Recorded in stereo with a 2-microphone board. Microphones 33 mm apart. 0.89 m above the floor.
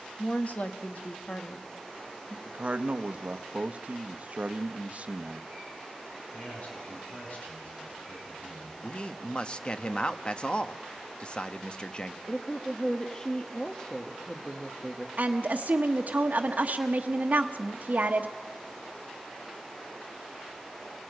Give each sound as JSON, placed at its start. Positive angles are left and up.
{"t": 0.2, "sound": "a woman speaking", "side_deg": 55, "distance_m": 1.7}
{"t": 2.5, "sound": "a man speaking", "side_deg": -45, "distance_m": 1.0}
{"t": 6.3, "sound": "a man speaking", "side_deg": 45, "distance_m": 8.5}
{"t": 8.8, "sound": "a man speaking", "side_deg": 30, "distance_m": 1.0}
{"t": 12.3, "sound": "a woman speaking", "side_deg": 20, "distance_m": 1.1}
{"t": 15.2, "sound": "a woman speaking", "side_deg": -50, "distance_m": 1.2}